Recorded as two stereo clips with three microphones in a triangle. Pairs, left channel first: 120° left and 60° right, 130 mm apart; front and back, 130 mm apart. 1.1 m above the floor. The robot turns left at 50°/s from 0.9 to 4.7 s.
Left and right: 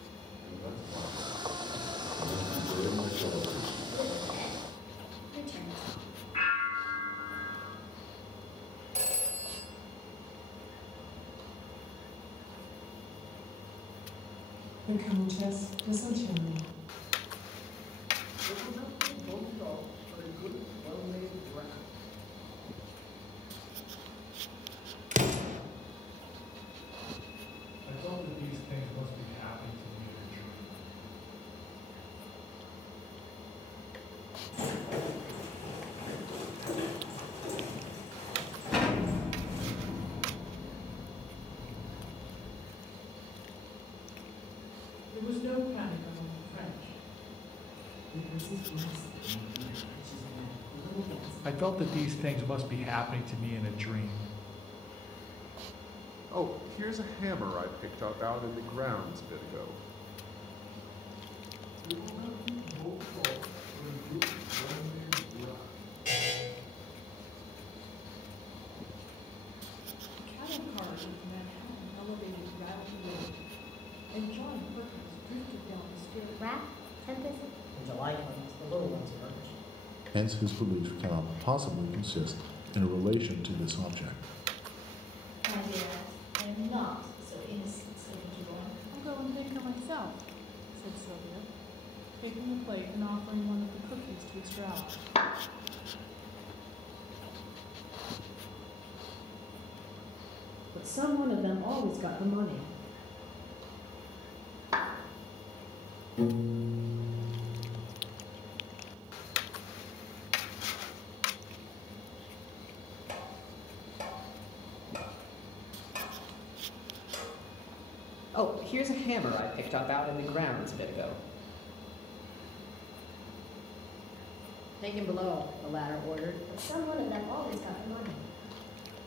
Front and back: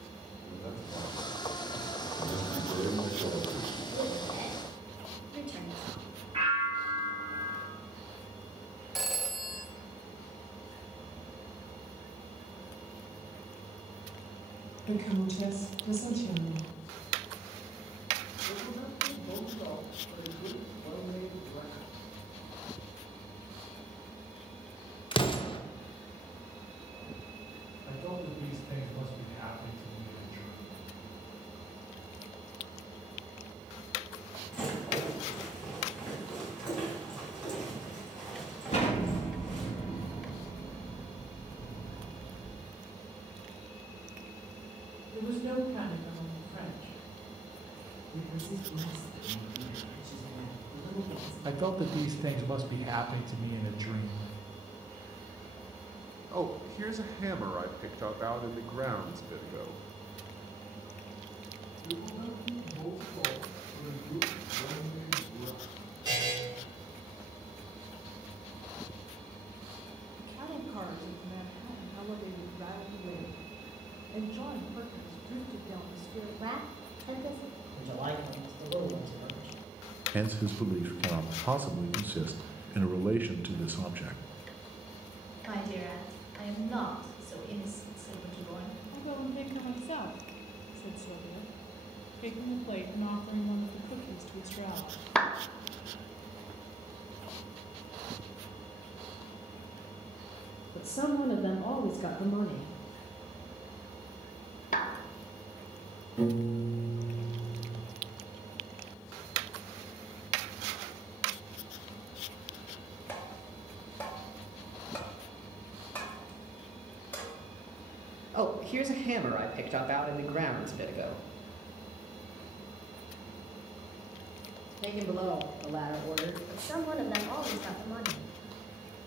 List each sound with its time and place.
0.4 s a man speaking: 65° right, 2.5 m; by 2.1 s 125° right, 2.5 m
2.2 s a man speaking: 150° right, 3 m; by 3.8 s 130° left, 3 m
3.9 s a woman speaking: 140° left, 1.8 m; by 6.1 s 100° left, 1.8 m
6.3 s a bell: 140° left, 3 m
8.9 s a phone ringing: 90° right, 0.8 m
14.9 s a woman speaking: 25° right, 1.5 m
18.5 s a man speaking: 40° left, 1.9 m
25.1 s an explosion: 45° right, 0.6 m
27.9 s a man speaking: 115° left, 2 m
34.5 s a rattle: 85° left, 3.5 m
38.7 s an explosion: 30° left, 2 m
45.1 s a woman speaking: 125° left, 2.5 m
48.1 s a man speaking: 145° left, 2 m
51.4 s a man speaking: 145° right, 0.7 m
56.3 s a man speaking: 120° right, 0.6 m
61.8 s a man speaking: 45° left, 2.5 m
66.0 s a buzzer: 120° left, 2.5 m
70.2 s a woman speaking: 120° left, 1.0 m
76.4 s a woman speaking: 135° right, 0.6 m
77.8 s a man speaking: 170° right, 1.4 m
80.1 s a man speaking: 105° right, 0.5 m
85.5 s a woman speaking: 90° right, 1.6 m
88.9 s a woman speaking: 10° right, 0.6 m
95.2 s a clap: 85° left, 0.7 m
100.8 s a woman speaking: 35° right, 0.6 m
104.7 s a clap: 5° left, 0.7 m
106.2 s a piano: 105° left, 1.9 m
113.1 s tapping: 75° right, 1.0 m
118.3 s a man speaking: 160° left, 0.8 m
124.8 s a woman speaking: 155° right, 0.7 m
126.5 s a woman speaking: 95° right, 1.6 m